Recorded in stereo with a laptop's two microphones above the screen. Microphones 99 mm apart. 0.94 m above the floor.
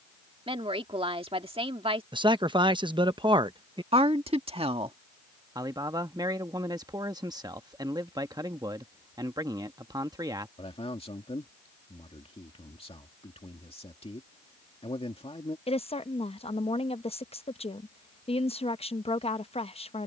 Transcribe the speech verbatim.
Men were equalized by the same vice. The sacrifice has been a part. Hard to tell. Ali Baba married a woman as poor as himself and lived by cutting wood and bringing it upon three asses. But I found something, muttered he to himself between his set teeth, and within five minutes... It is certain that, on the morning of the sixth of June, the insurrection broke out afresh for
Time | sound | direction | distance
0.5 | a woman speaking | 60° right (ahead or behind) | ?
2.1 | a man speaking | 50° right (ahead or behind) | ?
3.9 | a woman speaking | 65° right (ahead or behind) | ?
5.5 | a man speaking | 40° right (ahead or behind) | ?
10.6 | a man speaking | 65° left (ahead or behind) | ?
15.7 | a woman speaking | 70° left (ahead or behind) | ?